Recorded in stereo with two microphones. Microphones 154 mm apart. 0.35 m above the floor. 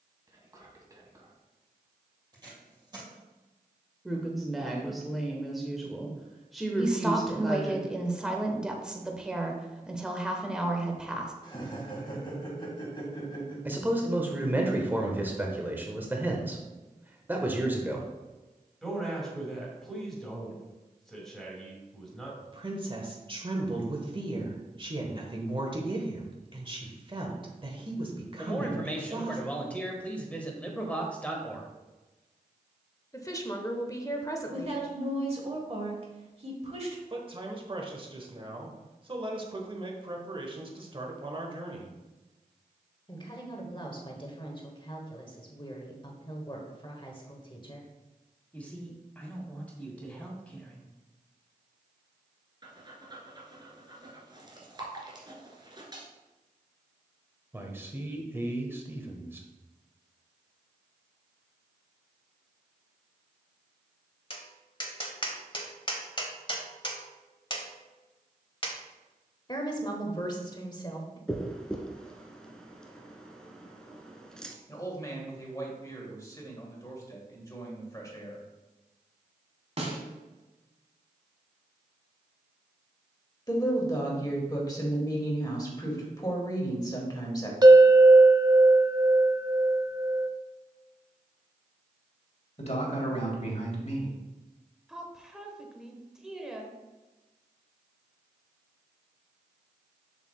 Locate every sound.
0.3 s whispering: 25° right (ahead or behind), 2 m
2.3 s tape being pulled: 30° right (ahead or behind), 3 m
4.0 s a woman speaking: centre (ahead or behind), 0.9 m
6.8 s a woman speaking: 5° right (ahead or behind), 0.9 m
11.4 s laughter: 30° left (ahead or behind), 2.5 m
13.7 s a man speaking: 15° right (ahead or behind), 1.0 m
18.8 s a man speaking: centre (ahead or behind), 2.5 m
22.4 s a woman speaking: 35° right (ahead or behind), 1.1 m
28.4 s a man speaking: 10° left (ahead or behind), 1.3 m
33.1 s a woman speaking: 20° left (ahead or behind), 0.8 m
34.5 s a woman speaking: 40° right (ahead or behind), 1.6 m
37.1 s a man speaking: 35° right (ahead or behind), 1.1 m
43.1 s a woman speaking: 30° left (ahead or behind), 1.3 m
48.5 s a man speaking: 10° left (ahead or behind), 2 m
52.6 s breathing: 30° right (ahead or behind), 1.5 m
57.5 s a man speaking: 15° right (ahead or behind), 1.1 m
64.3 s tapping: 35° left (ahead or behind), 1.0 m
69.5 s a woman speaking: 30° left (ahead or behind), 1.1 m
71.3 s a dropped coin: 5° left (ahead or behind), 0.9 m
74.7 s a man speaking: 20° left (ahead or behind), 1.8 m
79.8 s a snare drum: 45° right (ahead or behind), 1.3 m
83.5 s a woman speaking: 25° left (ahead or behind), 1.6 m
87.6 s a bell: 25° right (ahead or behind), 0.6 m
92.6 s a man speaking: 45° left (ahead or behind), 2.0 m
94.9 s a woman speaking: 5° right (ahead or behind), 1.0 m